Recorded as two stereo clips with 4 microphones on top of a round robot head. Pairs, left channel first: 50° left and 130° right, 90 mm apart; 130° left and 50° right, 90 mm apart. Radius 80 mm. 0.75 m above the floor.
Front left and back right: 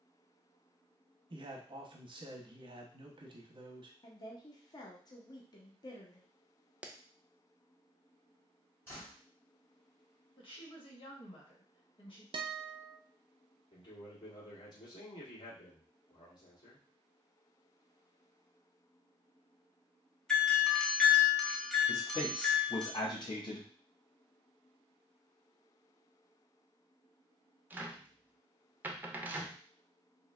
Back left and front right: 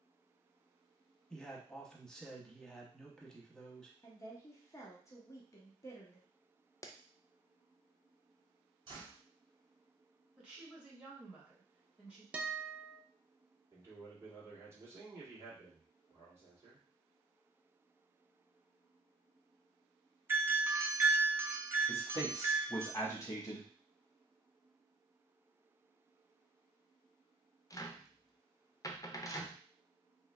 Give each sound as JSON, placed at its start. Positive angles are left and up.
{"t": 1.3, "sound": "a man speaking", "azimuth_deg": -150, "distance_m": 0.8}
{"t": 4.0, "sound": "a woman speaking", "azimuth_deg": 80, "distance_m": 0.8}
{"t": 6.8, "sound": "a clap", "azimuth_deg": 160, "distance_m": 0.5}
{"t": 8.9, "sound": "a door slam", "azimuth_deg": -15, "distance_m": 1.9}
{"t": 10.4, "sound": "a woman speaking", "azimuth_deg": 30, "distance_m": 1.6}
{"t": 12.3, "sound": "a guitar", "azimuth_deg": -125, "distance_m": 0.5}
{"t": 13.7, "sound": "a man speaking", "azimuth_deg": 10, "distance_m": 1.6}
{"t": 20.3, "sound": "a doorbell", "azimuth_deg": -25, "distance_m": 0.8}
{"t": 21.9, "sound": "a man speaking", "azimuth_deg": 70, "distance_m": 1.1}
{"t": 27.7, "sound": "a cupboard door", "azimuth_deg": 165, "distance_m": 0.5}